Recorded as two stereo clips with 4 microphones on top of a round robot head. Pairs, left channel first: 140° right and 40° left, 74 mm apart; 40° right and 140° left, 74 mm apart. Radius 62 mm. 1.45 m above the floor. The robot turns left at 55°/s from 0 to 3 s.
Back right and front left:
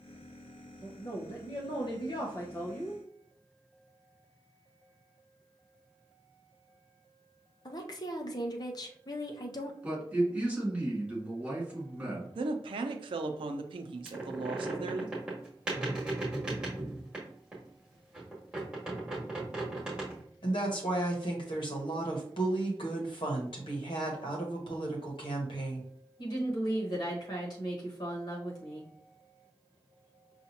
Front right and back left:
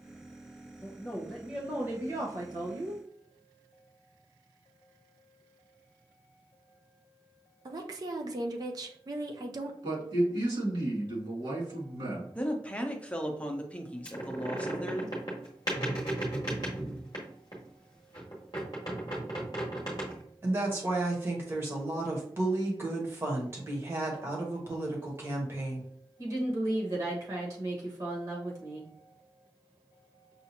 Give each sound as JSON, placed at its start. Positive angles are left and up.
{"t": 0.8, "sound": "a woman speaking", "azimuth_deg": -100, "distance_m": 0.7}
{"t": 7.7, "sound": "a woman speaking", "azimuth_deg": 180, "distance_m": 0.6}
{"t": 9.8, "sound": "a man speaking", "azimuth_deg": 115, "distance_m": 2.5}
{"t": 12.3, "sound": "a woman speaking", "azimuth_deg": 35, "distance_m": 0.6}
{"t": 14.1, "sound": "a squeak", "azimuth_deg": -30, "distance_m": 1.1}
{"t": 20.4, "sound": "a woman speaking", "azimuth_deg": -160, "distance_m": 1.1}
{"t": 26.2, "sound": "a woman speaking", "azimuth_deg": -175, "distance_m": 1.3}